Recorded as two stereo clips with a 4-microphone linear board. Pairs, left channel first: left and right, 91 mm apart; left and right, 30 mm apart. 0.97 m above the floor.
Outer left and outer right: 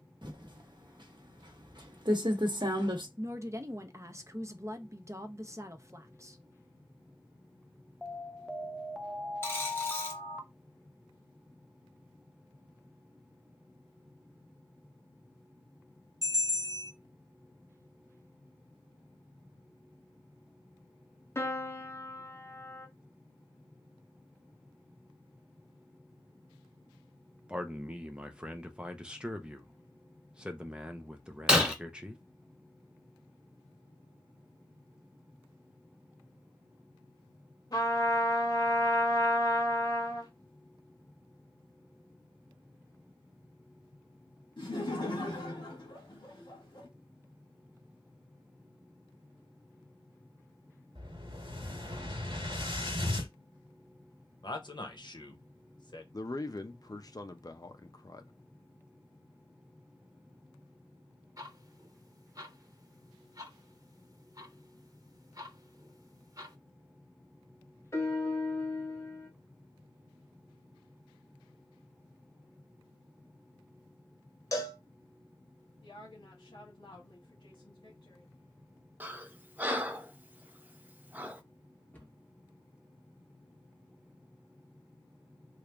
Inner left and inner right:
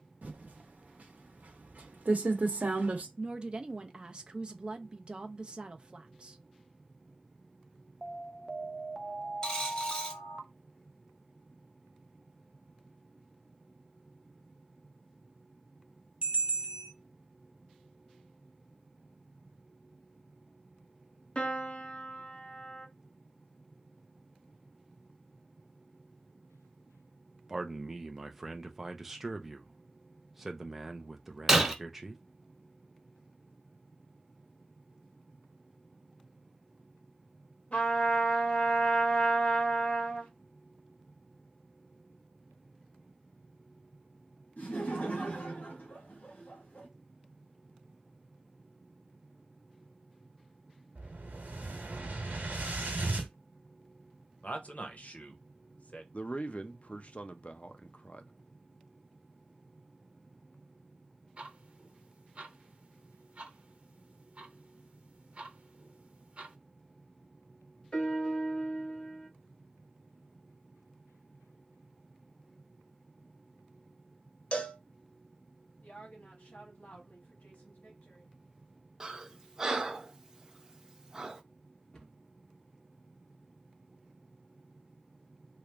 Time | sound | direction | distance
0.2 | typing on a keyboard | 55° right (ahead or behind) | 0.8 m
3.2 | a woman speaking | 35° right (ahead or behind) | 0.5 m
8.0 | an alarm | centre (ahead or behind) | 0.6 m
9.4 | a dropped coin | 25° left (ahead or behind) | 1.1 m
16.2 | a bell | 40° right (ahead or behind) | 0.5 m
21.4 | a piano | 30° left (ahead or behind) | 0.6 m
27.5 | a man speaking | 10° right (ahead or behind) | 0.6 m
31.5 | breaking glass | 10° right (ahead or behind) | 1.1 m
37.7 | a trumpet | 40° left (ahead or behind) | 1.4 m
44.6 | laughter | 60° left (ahead or behind) | 1.4 m
51.0 | an explosion | 75° right (ahead or behind) | 1.4 m
54.4 | a man speaking | 55° left (ahead or behind) | 0.8 m
56.1 | a man speaking | 45° left (ahead or behind) | 0.6 m
61.4 | ticking | 40° right (ahead or behind) | 0.7 m
67.9 | a piano | 30° left (ahead or behind) | 1.2 m
74.5 | a cowbell | 35° left (ahead or behind) | 0.7 m
75.8 | a woman speaking | 60° left (ahead or behind) | 1.2 m
79.0 | breathing | 20° right (ahead or behind) | 0.5 m
81.9 | a cupboard door | 20° left (ahead or behind) | 1.5 m